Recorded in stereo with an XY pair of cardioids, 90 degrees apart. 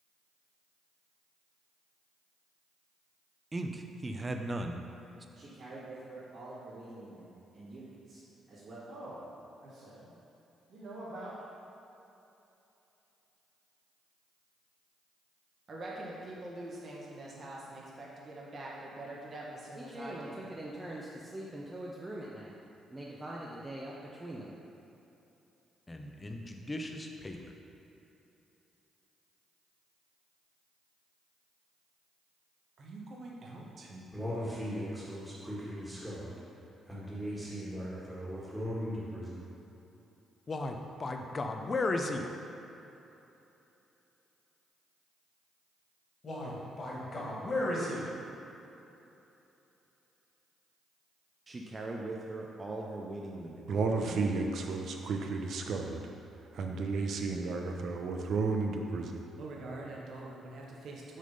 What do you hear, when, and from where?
3.5 s a man speaking: 20° right, 0.6 m
5.3 s a man speaking: 45° right, 2.5 m
8.9 s a man speaking: 65° right, 1.9 m
15.7 s a woman speaking: 45° right, 1.7 m
19.8 s a man speaking: 15° right, 0.7 m
25.9 s a man speaking: 20° left, 0.7 m
32.8 s a woman speaking: 55° right, 1.3 m
34.1 s a man speaking: straight ahead, 1.7 m
40.5 s a man speaking: 40° left, 0.6 m
46.2 s a man speaking: 45° left, 1.9 m
51.5 s a man speaking: 30° right, 0.6 m
53.7 s a man speaking: 65° right, 0.7 m
59.4 s a man speaking: 65° right, 1.1 m